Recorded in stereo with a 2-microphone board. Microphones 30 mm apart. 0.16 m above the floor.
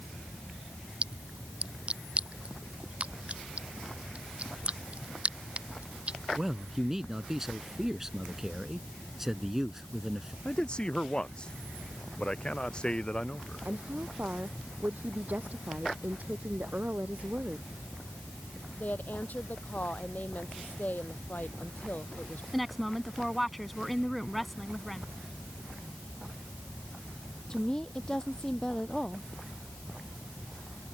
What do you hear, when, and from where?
1.0 s a splash: 45° right (ahead or behind)
6.3 s a man speaking: 10° right (ahead or behind)
10.4 s a man speaking: 30° left (ahead or behind)
13.7 s a woman speaking: 65° right (ahead or behind)
18.8 s a woman speaking: 75° left (ahead or behind)
22.5 s a woman speaking: centre (ahead or behind)
27.5 s a woman speaking: 25° left (ahead or behind)